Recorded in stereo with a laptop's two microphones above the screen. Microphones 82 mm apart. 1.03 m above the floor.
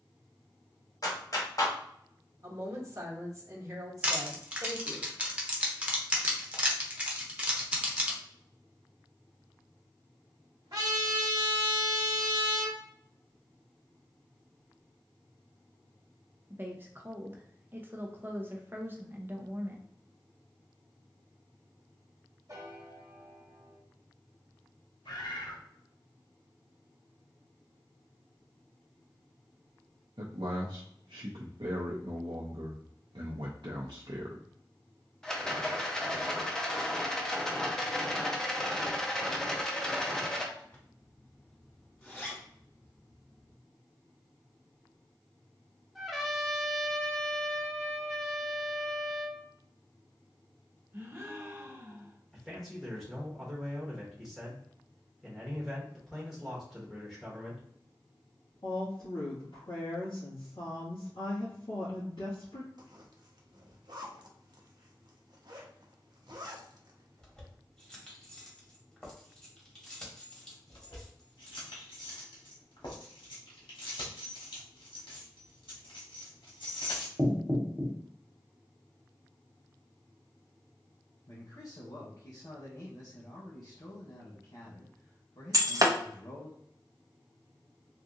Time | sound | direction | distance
1.0 | a clap | 45° left (ahead or behind) | 0.7 m
2.4 | a woman speaking | 40° right (ahead or behind) | 1.5 m
4.0 | crushing | 15° right (ahead or behind) | 0.6 m
10.7 | a trumpet | 50° right (ahead or behind) | 1.6 m
16.5 | a woman speaking | 25° right (ahead or behind) | 0.8 m
22.5 | a piano | 40° right (ahead or behind) | 0.8 m
25.1 | a bird | 65° left (ahead or behind) | 1.1 m
30.2 | a man speaking | 75° right (ahead or behind) | 0.5 m
35.2 | a rattle | 5° left (ahead or behind) | 0.8 m
40.6 | a zipper | 25° left (ahead or behind) | 1.8 m
46.0 | a trumpet | centre (ahead or behind) | 0.5 m
50.9 | a gasp | 30° right (ahead or behind) | 0.6 m
52.3 | a man speaking | 5° right (ahead or behind) | 0.8 m
58.6 | a woman speaking | 75° left (ahead or behind) | 1.8 m
62.8 | a zipper | 55° right (ahead or behind) | 0.7 m
67.2 | keys jangling | 10° left (ahead or behind) | 1.7 m
70.7 | keys jangling | 85° left | 1.3 m
77.2 | knocking | 40° right (ahead or behind) | 0.7 m
81.3 | a man speaking | 55° left (ahead or behind) | 0.9 m
85.5 | breaking glass | 45° right (ahead or behind) | 0.6 m